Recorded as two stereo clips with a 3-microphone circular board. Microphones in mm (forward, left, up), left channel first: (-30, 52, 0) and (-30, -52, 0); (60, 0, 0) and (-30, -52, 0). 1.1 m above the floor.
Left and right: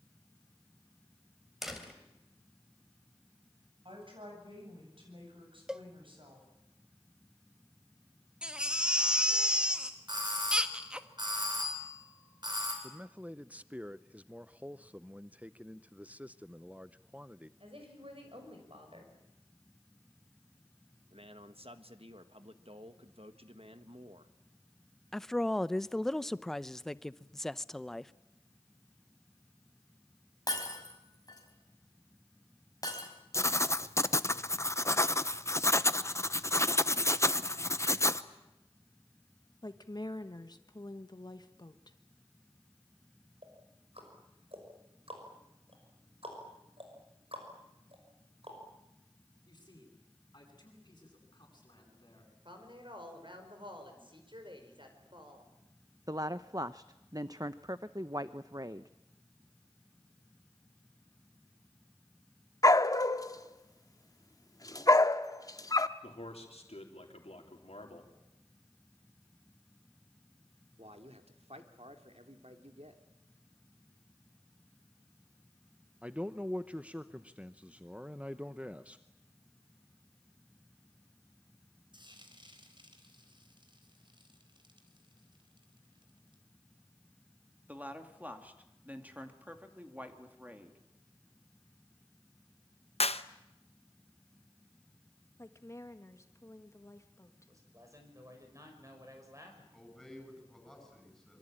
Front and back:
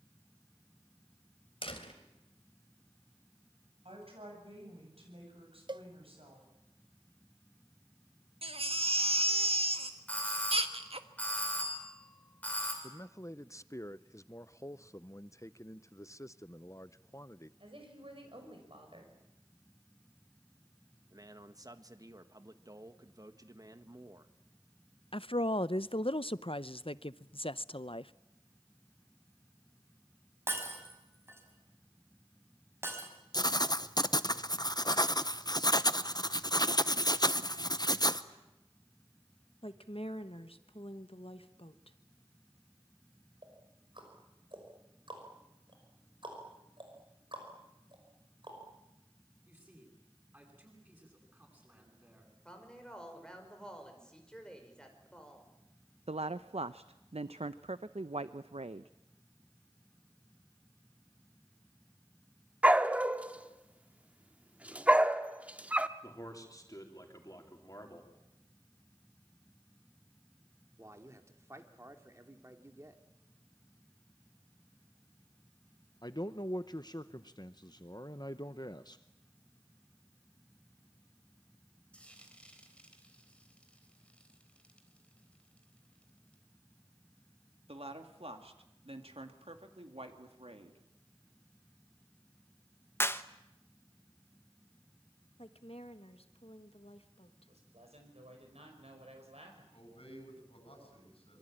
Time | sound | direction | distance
1.6 | a door slam | straight ahead | 3.5 m
3.9 | a woman speaking | 125° right | 8.5 m
5.7 | a cowbell | 175° right | 0.7 m
8.4 | a baby crying | 170° right | 1.4 m
10.1 | a doorbell | 45° right | 6 m
12.8 | a man speaking | 20° right | 0.5 m
17.6 | a woman speaking | 120° right | 6 m
21.1 | a man speaking | 100° right | 1.6 m
25.1 | a woman speaking | 5° left | 0.6 m
30.5 | breaking glass | 145° left | 4.5 m
33.3 | writing | 45° left | 0.7 m
39.6 | a woman speaking | 45° left | 1.2 m
43.4 | ticking | 110° right | 6 m
49.5 | a man speaking | 140° left | 9.5 m
52.5 | a woman speaking | 50° right | 5 m
56.1 | a woman speaking | 145° right | 0.6 m
62.6 | a dog barking | 135° left | 0.8 m
66.0 | a man speaking | 85° left | 3 m
70.8 | a man speaking | 85° right | 2 m
76.0 | a man speaking | 15° right | 0.7 m
81.9 | frying | 50° right | 3.5 m
87.7 | a woman speaking | 165° right | 2.5 m
93.0 | a clap | 95° left | 0.9 m
95.4 | a woman speaking | 30° left | 1.7 m
97.5 | a man speaking | 150° right | 5.5 m
99.7 | a man speaking | 5° left | 8.5 m